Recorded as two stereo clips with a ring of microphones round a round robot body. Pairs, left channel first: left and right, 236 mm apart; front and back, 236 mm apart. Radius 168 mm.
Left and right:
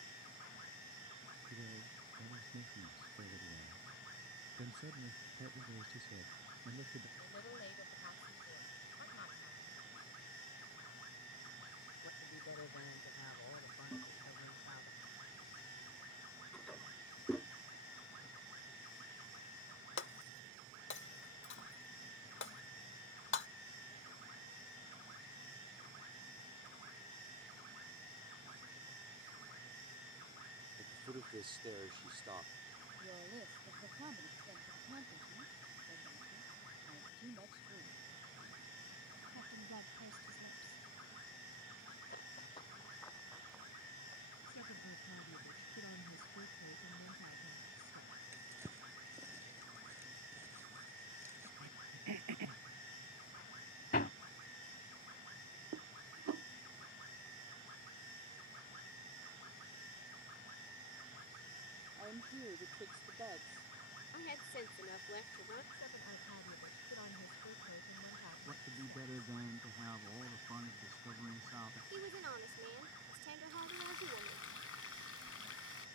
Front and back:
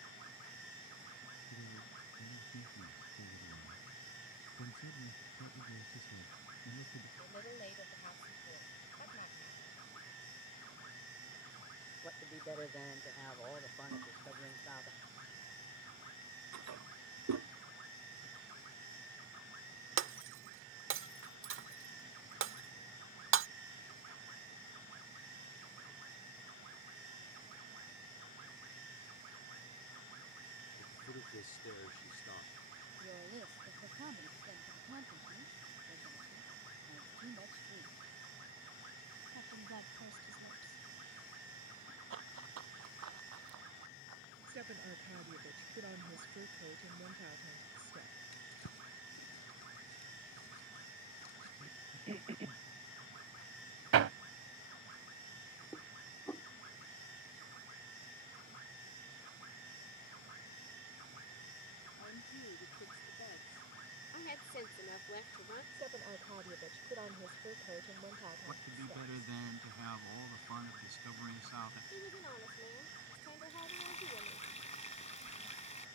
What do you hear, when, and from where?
1.5 s a man speaking: 45° right
7.2 s a woman speaking: 55° left
12.0 s a man speaking: 85° left
13.9 s a toilet flushing: straight behind
20.0 s breaking glass: 145° left
30.8 s a man speaking: 25° right
33.0 s a woman speaking: 145° right
39.3 s a woman speaking: 135° right
42.1 s running footsteps: 155° left; by 44.3 s 165° right
44.5 s a woman speaking: 140° left
48.3 s a drawer: 10° right
51.6 s throat clearing: 105° right
53.9 s hammering: 155° left
55.7 s dishes clattering: 80° right
62.0 s a woman speaking: 20° right
64.1 s a woman speaking: 45° left
65.7 s a woman speaking: 115° left
68.5 s a man speaking: 170° right
71.9 s a woman speaking: 70° right
73.5 s frying: 65° left